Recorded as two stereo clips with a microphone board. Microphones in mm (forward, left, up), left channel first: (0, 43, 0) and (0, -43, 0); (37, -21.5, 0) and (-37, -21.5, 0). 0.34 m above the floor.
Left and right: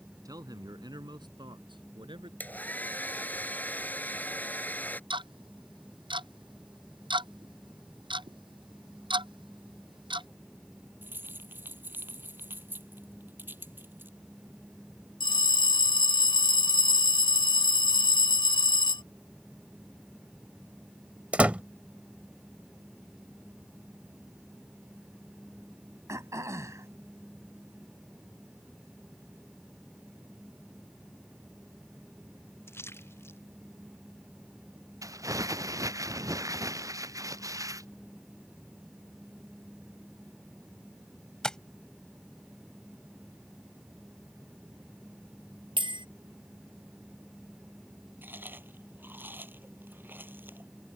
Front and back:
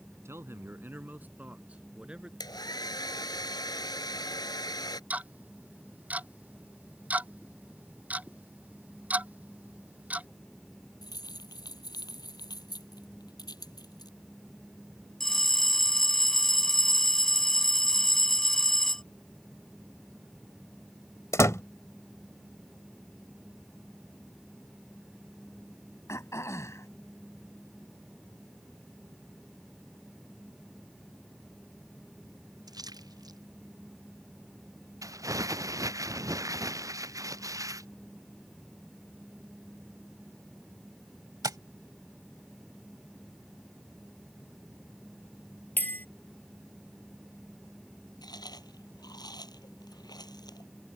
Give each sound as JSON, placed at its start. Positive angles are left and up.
{"t": 0.2, "sound": "a man speaking", "azimuth_deg": -130}
{"t": 2.4, "sound": "a hair dryer", "azimuth_deg": 20}
{"t": 5.1, "sound": "ticking", "azimuth_deg": -110}
{"t": 11.0, "sound": "keys jangling", "azimuth_deg": -25}
{"t": 15.2, "sound": "a bell", "azimuth_deg": 85}
{"t": 21.3, "sound": "a door slam", "azimuth_deg": -20}
{"t": 26.1, "sound": "throat clearing", "azimuth_deg": -40}
{"t": 32.7, "sound": "a splash", "azimuth_deg": 150}
{"t": 35.0, "sound": "crumpling", "azimuth_deg": -140}
{"t": 41.4, "sound": "tapping", "azimuth_deg": 170}
{"t": 45.8, "sound": "a bell", "azimuth_deg": -65}
{"t": 48.2, "sound": "chewing", "azimuth_deg": -25}